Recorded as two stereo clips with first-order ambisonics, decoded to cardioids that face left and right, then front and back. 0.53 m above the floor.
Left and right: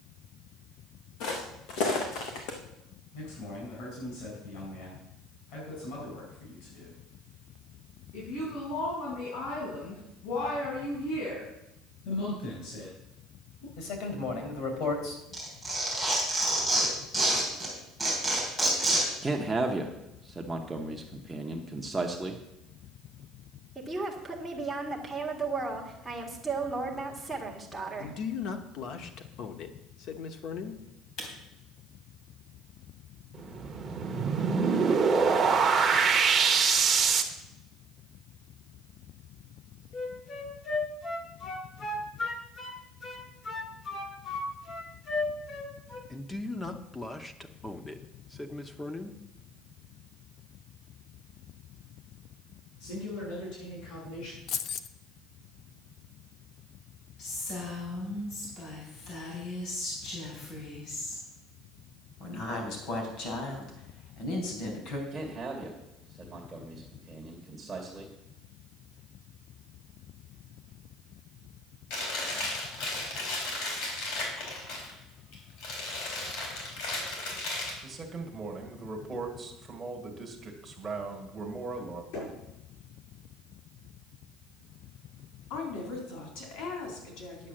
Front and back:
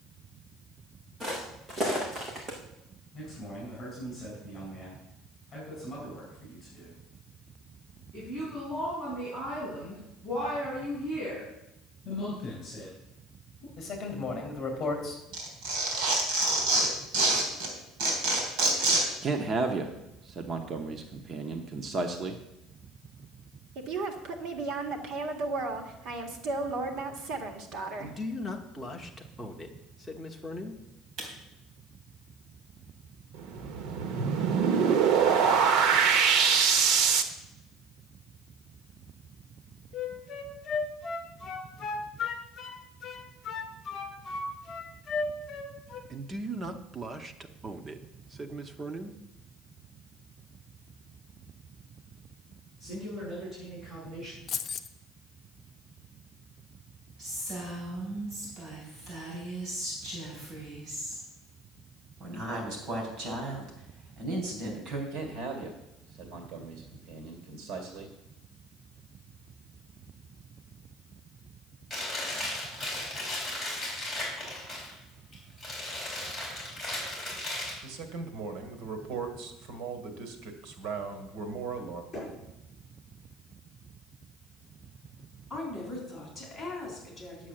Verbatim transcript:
Next morning, the herdsman said to the young man, "I've got some other work for you to do." "If you belong on the island, why are you here?" the milkman said. The second morning, the reports, "Can't have you," said Montgomery's companion concisely. "If you have put me beyond the pale of the world, I am still Lord Mount Severn's daughter." "Do you not blush to own it?" said Miss Vernon. "And do you not blush to own it?" said Miss Vernon. Singular and entertaining combination. Sounds by Thaddeus Jeffries. "When I was quite a child, an incident occurred." "Can't have you," said Montgomery's companion concisely. The second morning, the reports from all the districts round were more alarming. "I never thought to ask," ejaculated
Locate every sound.
1.2 s footsteps: 105° left, 3.5 m; by 2.6 s 110° left, 2.5 m
3.1 s a man speaking: 70° left, 5 m
8.1 s a woman speaking: 105° left, 5.5 m
12.1 s a man speaking: 60° left, 4 m
13.8 s a man speaking: 65° left, 3.5 m
15.3 s tearing paper: 175° left, 3.5 m
19.2 s a man speaking: 160° right, 0.8 m
23.8 s a woman speaking: straight behind, 1.8 m
28.0 s a man speaking: 85° left, 0.9 m
31.2 s a camera shutter: 130° left, 3 m
33.3 s a whoosh: 160° right, 1.0 m
39.9 s a flute: 45° left, 1.5 m
46.1 s a man speaking: 155° left, 0.6 m
52.8 s a man speaking: 95° left, 6.5 m
54.5 s keys jangling: 55° left, 0.6 m
57.2 s a woman speaking: 135° left, 4 m
62.2 s a woman speaking: 125° left, 3.5 m
65.1 s a man speaking: 175° right, 2.5 m
71.9 s chewing: 90° left, 4 m
77.8 s a man speaking: 165° right, 2.0 m
82.1 s knocking: 85° left, 6.5 m
85.5 s a woman speaking: 85° left, 4 m